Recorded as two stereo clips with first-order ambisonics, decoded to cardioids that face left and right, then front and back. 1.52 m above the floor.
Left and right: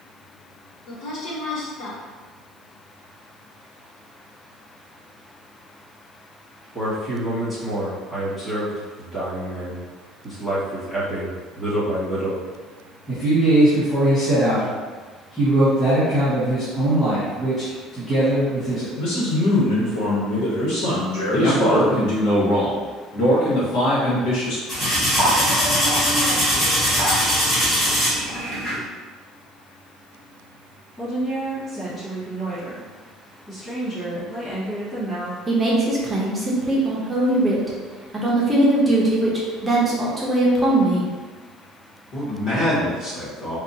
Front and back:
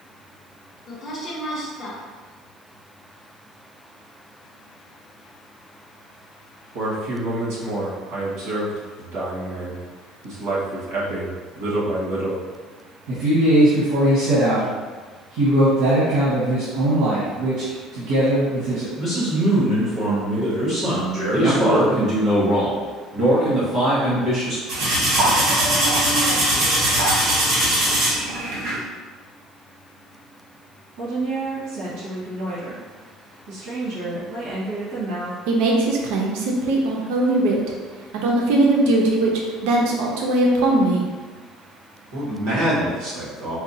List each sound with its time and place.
0.9 s a woman speaking: 70° left, 1.0 m
6.8 s a man speaking: 170° left, 1.6 m
13.1 s a man speaking: 170° left, 1.4 m
19.0 s a man speaking: 90° left, 1.2 m
21.3 s a man speaking: 125° left, 1.3 m
24.7 s cutlery clinking: 160° left, 1.9 m
31.0 s a woman speaking: 160° left, 1.8 m
35.5 s a woman speaking: 170° right, 0.6 m
42.1 s a man speaking: 150° left, 1.5 m